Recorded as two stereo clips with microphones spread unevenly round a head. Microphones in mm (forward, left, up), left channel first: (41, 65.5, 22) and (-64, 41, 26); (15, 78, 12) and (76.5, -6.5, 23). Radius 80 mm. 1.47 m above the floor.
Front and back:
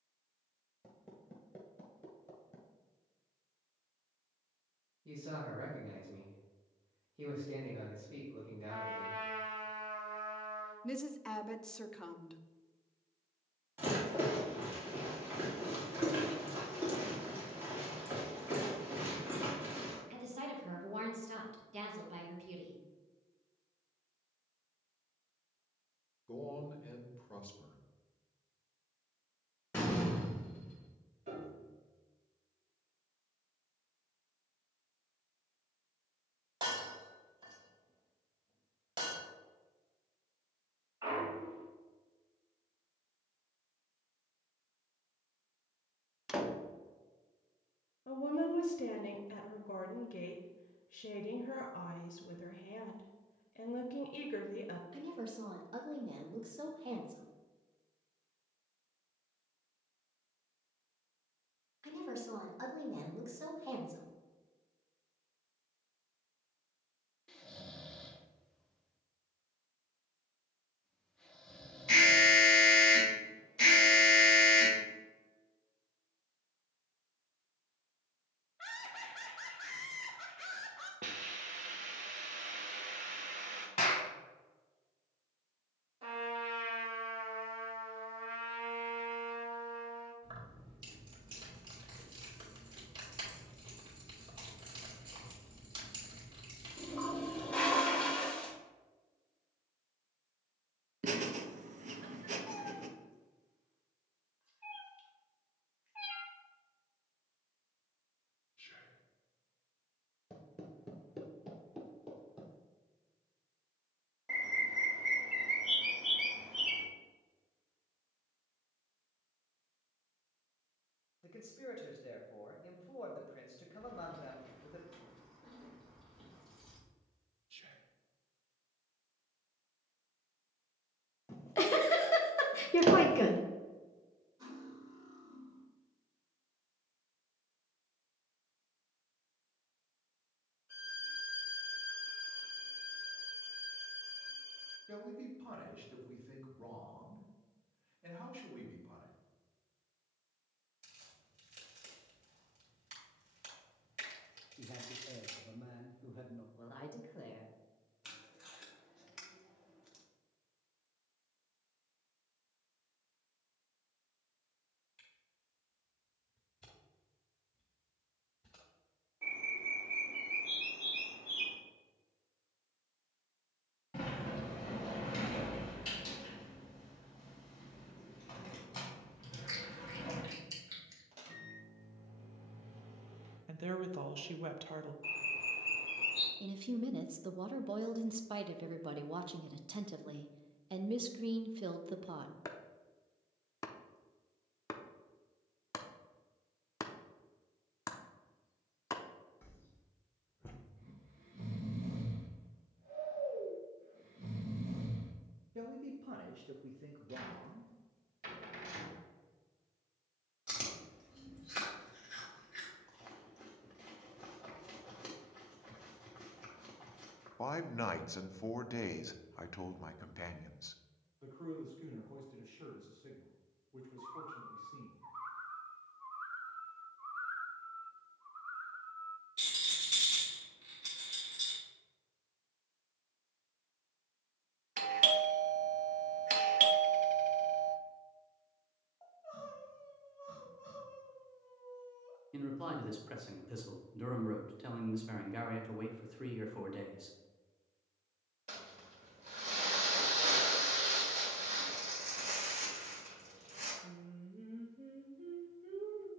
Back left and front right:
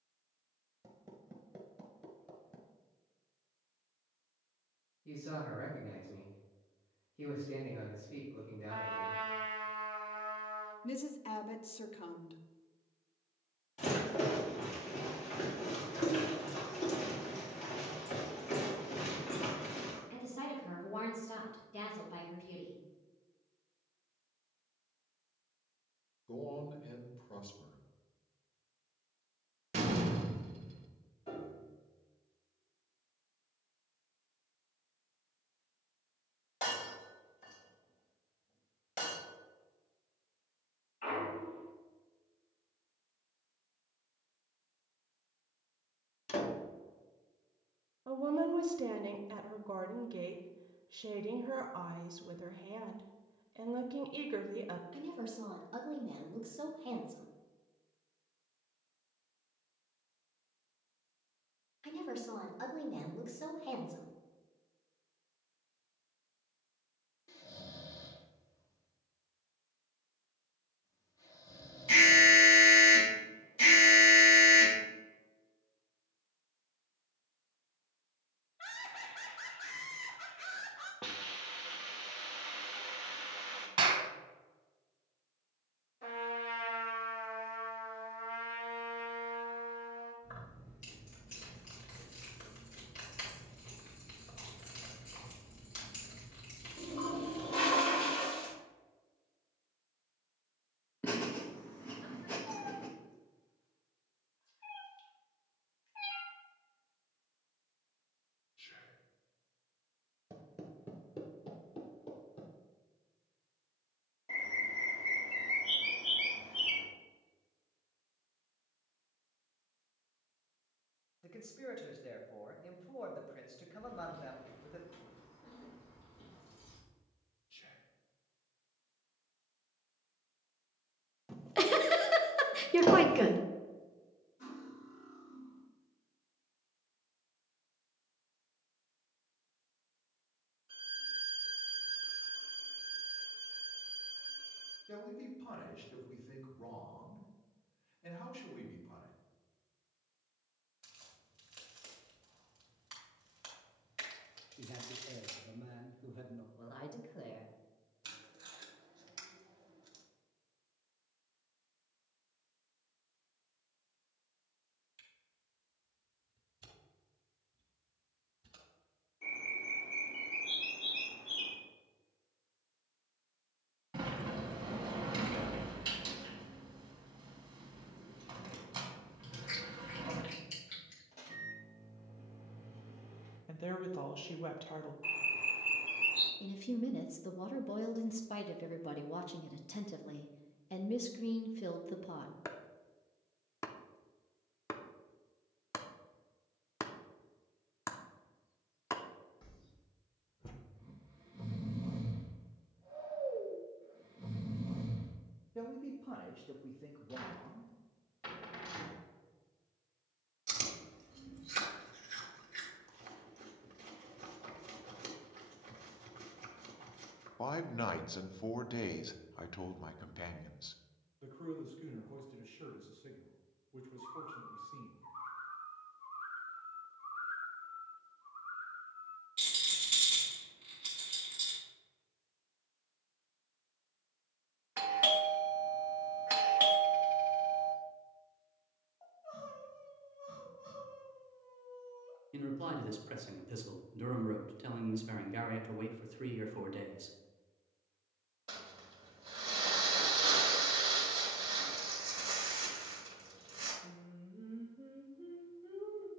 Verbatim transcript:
He saw her recognize me. He was standing on his feet looking down at me. Missus Abbott succumbed. At the sight of her, Warren stopped, dazzled by her beauty. Go on and prosper. A woman was standing at her garden gate, shading her eyes with her hand, and looking eagerly up. I never saw an ugly man look so handsome. I never saw an ugly man look so handsome. The conspirators, therefore, implored the prince to come among them with a... You're quite good. Shall we be punished if we think wrong? And how shall we be punished? She had the edge of a man who had not. Well, I declare. And therewithal she wept heartily. In a few minutes the water boiled in spite of everybody watching it attentively, and Miss Green filled the pot. Shall we be punished if we think wrong? Five nights and four days, I told my companions. The crew of the schooner hoisted a shirt as a signal, which was fortunately seen. In reply to this pressing epistle, Durham wrote, telling Miss Berengaria to wait for three or four days.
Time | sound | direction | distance
0.8 | footsteps | 75° right | 1.6 m
5.0 | a man speaking | 145° left | 1.9 m
8.7 | a trumpet | 105° right | 0.6 m
10.8 | a woman speaking | 95° left | 0.7 m
13.8 | a rattle | 125° left | 2.5 m
20.1 | a woman speaking | 175° left | 1.5 m
26.3 | a man speaking | 90° left | 1.6 m
29.7 | a door slam | 65° right | 1.0 m
31.3 | a piano | 170° right | 1.7 m
36.6 | breaking glass | 150° left | 3 m
41.0 | a clunk | 135° left | 3 m
46.3 | a door slam | 110° left | 1.0 m
48.1 | a woman speaking | 15° right | 0.6 m
54.9 | a woman speaking | 110° right | 1.0 m
61.8 | a woman speaking | 130° left | 2.5 m
67.3 | snoring | 95° left | 0.6 m
71.9 | an alarm | 95° left | 2.5 m
78.6 | laughter | 100° left | 1.2 m
81.0 | a hiss | 145° right | 0.8 m
83.8 | a clap | 35° right | 0.9 m
86.0 | a trumpet | 165° left | 1.9 m
90.2 | keys jangling | 150° left | 3 m
96.8 | a toilet flushing | 95° left | 1.5 m
101.0 | laughter | 160° right | 0.8 m
102.5 | a cat meowing | 130° left | 1.3 m
108.6 | whispering | 90° left | 1.1 m
110.3 | footsteps | 70° right | 1.5 m
114.3 | a bird | 110° left | 1.4 m
121.2 | a man speaking | 70° left | 1.1 m
123.8 | keys jangling | 100° left | 2.5 m
127.5 | whispering | straight behind | 0.6 m
131.3 | a giggle | 20° left | 0.7 m
132.8 | a door slam | 170° right | 0.5 m
134.4 | cutlery clinking | 140° left | 3 m
140.7 | a violin | 65° right | 1.3 m
144.9 | a man speaking | 115° left | 2.5 m
150.8 | a crack | 140° right | 2 m
154.6 | a man speaking | 105° right | 1.1 m
156.6 | a woman speaking | 85° left | 1.4 m
158.0 | tape being pulled | 85° right | 0.6 m
165.0 | a camera shutter | 75° right | 1.5 m
169.2 | a bird | 120° left | 3 m
173.9 | a sliding door | 40° right | 1.1 m
179.2 | chewing | 135° left | 1.8 m
181.1 | a microwave | 175° left | 1.4 m
183.5 | a woman speaking | 175° right | 0.6 m
185.0 | a bird | 5° right | 1.2 m
186.4 | a woman speaking | 165° left | 0.6 m
192.4 | chopping | 65° left | 0.6 m
199.4 | a whoosh | 85° left | 1.1 m
200.8 | snoring | 160° right | 1.4 m
205.6 | a man speaking | 155° right | 0.7 m
207.1 | a cupboard door | 150° right | 2.5 m
210.5 | chewing | 85° right | 0.9 m
217.4 | a man speaking | 75° left | 0.5 m
221.2 | a man speaking | 100° right | 1.3 m
224.0 | a bird | 115° left | 1.1 m
229.4 | a rattle | 105° right | 1.2 m
234.8 | a doorbell | 130° right | 0.5 m
239.0 | crying | 85° left | 2 m
242.3 | a man speaking | 80° right | 0.9 m
248.5 | crumpling | 120° right | 1.5 m
253.8 | singing | 125° right | 0.9 m